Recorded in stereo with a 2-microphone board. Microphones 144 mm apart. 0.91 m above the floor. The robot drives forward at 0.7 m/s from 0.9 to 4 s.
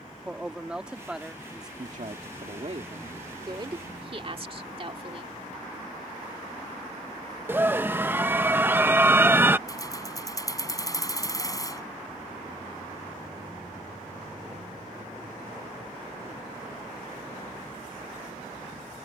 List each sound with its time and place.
0.2 s a woman speaking: 5° right (ahead or behind)
1.8 s a man speaking: 60° right (ahead or behind); by 3.2 s 40° right (ahead or behind)
3.3 s a woman speaking: 35° right (ahead or behind); by 5.3 s 40° right (ahead or behind)
7.5 s a scream: 15° right (ahead or behind)
9.7 s keys jangling: 25° left (ahead or behind)